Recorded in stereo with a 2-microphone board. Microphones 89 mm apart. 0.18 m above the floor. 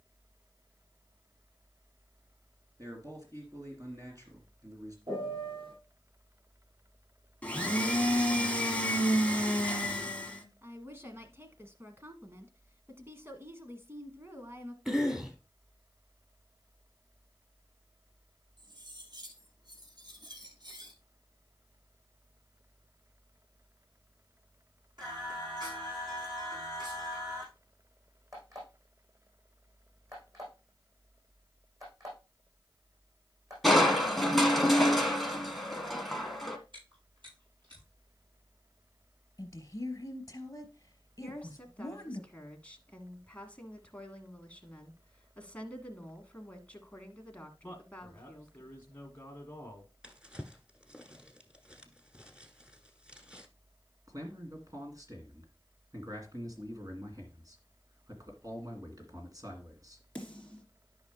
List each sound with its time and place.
2.8 s a man speaking: 40° right (ahead or behind), 2 m
5.1 s a piano: 50° right (ahead or behind), 6.5 m
7.4 s a blender: 15° left (ahead or behind), 1.1 m
10.6 s a woman speaking: 25° right (ahead or behind), 1.3 m
14.8 s a cough: 5° right (ahead or behind), 1.0 m
18.6 s cutlery clinking: 55° right (ahead or behind), 3 m
25.0 s singing: 55° right (ahead or behind), 6 m
28.3 s an alarm clock: 40° right (ahead or behind), 6 m
33.6 s crushing: centre (ahead or behind), 1.4 m
36.7 s chewing: 65° right (ahead or behind), 7 m
39.4 s a woman speaking: 35° left (ahead or behind), 3 m
41.2 s a woman speaking: 15° left (ahead or behind), 1.5 m
47.6 s a man speaking: 20° left (ahead or behind), 1.4 m
50.0 s a drawer: 10° right (ahead or behind), 1.2 m
54.1 s a man speaking: 45° right (ahead or behind), 2 m
60.1 s a snare drum: 10° left (ahead or behind), 2.5 m